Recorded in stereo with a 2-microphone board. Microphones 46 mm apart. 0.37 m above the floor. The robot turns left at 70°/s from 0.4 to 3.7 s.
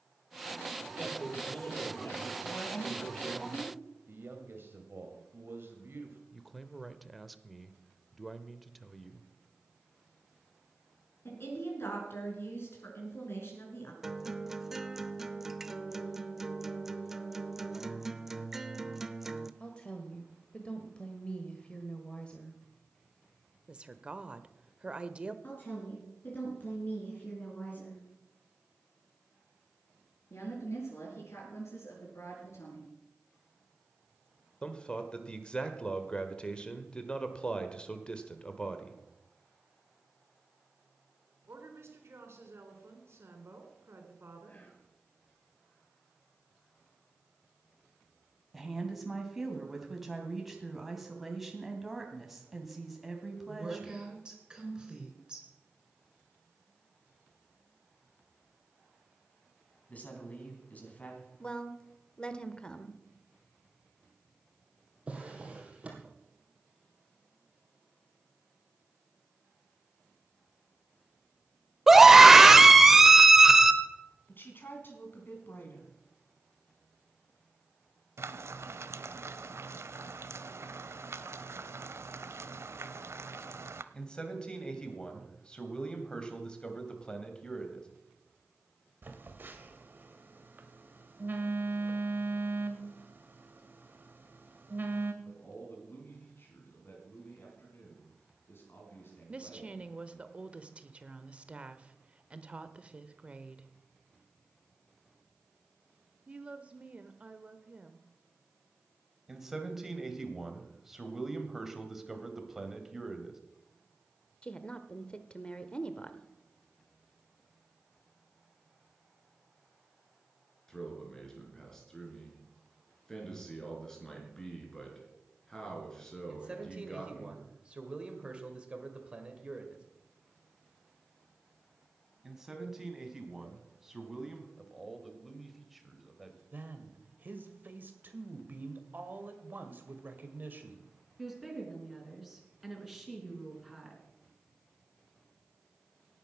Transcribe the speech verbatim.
The youngest of all, who was the beautiful. You claim a right to ask me, do I mean to tell you? An Indian doctor used for inflammation of the eye. I'll tell you, but don't blame me if you're no wiser. Is her God, her ideal? I'll tell you, but don't blame me if you're no wiser. Beyond the peninsula, he caught glimpses of the broad Potomac. Some thought that the exact law of gravitation did not apply to so distant a body. Order Mister Joss's elephant, Sambo, cried the father. The hand is my feeler with which I reach through isolation and darkness and seize every pleasure. Workout complete. This, I believe, is the fact. Well, let him come. She tried to look a bit brighter. In seventeen eighty-one, Sir William Herschel discovered the planet Uranus. Of all the gloomy features of that gloomy afternoon, this obvious anxiety. Miss Channing was the oldest teacher on the staff and taught the fifth grade. He loves me and I love him. In seventeen eighty-one, Sir William Herschel discovered the planet Uranus. She had not been fit to marry anybody. Thrill of amazement passed through me. Fantasy all this might be, but how, if so? In seventeen eighty-one, Sir William Herschel discovered the planet Uranus. In seventeen eighty-one, Sir William, of all the gloomy features of that. Then, his face too beamed all at once with recognition. He was bigger than the others, and it was she who ruled high.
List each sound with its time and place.
0.8 s a man speaking: 145° right, 7.5 m; by 3.5 s 30° left, 7.5 m
2.5 s a woman speaking: 55° left, 2 m; by 3.8 s 25° right, 2 m
4.1 s a man speaking: 55° right (ahead or behind), 1.9 m
6.3 s a man speaking: centre (ahead or behind), 0.9 m
11.2 s a woman speaking: 60° left (ahead or behind), 5 m
14.0 s a guitar: 5° right (ahead or behind), 0.6 m
19.6 s a woman speaking: 25° left (ahead or behind), 1.3 m
23.7 s a woman speaking: 20° right (ahead or behind), 0.9 m
25.4 s a woman speaking: 45° left (ahead or behind), 4 m
30.3 s a woman speaking: 75° left (ahead or behind), 7.5 m
34.6 s a man speaking: 20° left (ahead or behind), 1.3 m
41.5 s a woman speaking: 65° right (ahead or behind), 3.5 m
44.5 s whispering: 35° left (ahead or behind), 6 m
48.5 s a woman speaking: 5° right (ahead or behind), 2 m
53.5 s a woman speaking: 20° right (ahead or behind), 4 m
59.9 s a man speaking: 35° left (ahead or behind), 3.5 m
61.4 s a woman speaking: 20° left (ahead or behind), 1.0 m
65.1 s a drawer: 25° right (ahead or behind), 3 m
71.9 s a scream: 5° right (ahead or behind), 1.4 m
74.3 s a woman speaking: 45° left (ahead or behind), 3.5 m
78.2 s frying: 70° right (ahead or behind), 0.7 m
83.9 s a man speaking: 20° left (ahead or behind), 2.5 m
89.0 s a phone buzzing: 45° right (ahead or behind), 1.7 m
95.2 s a man speaking: 50° left (ahead or behind), 4 m
99.3 s a woman speaking: 25° right (ahead or behind), 1.0 m
106.3 s a woman speaking: 25° right (ahead or behind), 0.9 m
109.3 s a man speaking: 5° right (ahead or behind), 2 m
114.4 s a woman speaking: 25° left (ahead or behind), 0.9 m
120.7 s a man speaking: 10° left (ahead or behind), 5 m
126.3 s a man speaking: 20° right (ahead or behind), 1.6 m
132.2 s a man speaking: 10° right (ahead or behind), 2.5 m
134.6 s a man speaking: centre (ahead or behind), 2 m
136.5 s a man speaking: 40° right (ahead or behind), 1.9 m
141.2 s a woman speaking: centre (ahead or behind), 4.5 m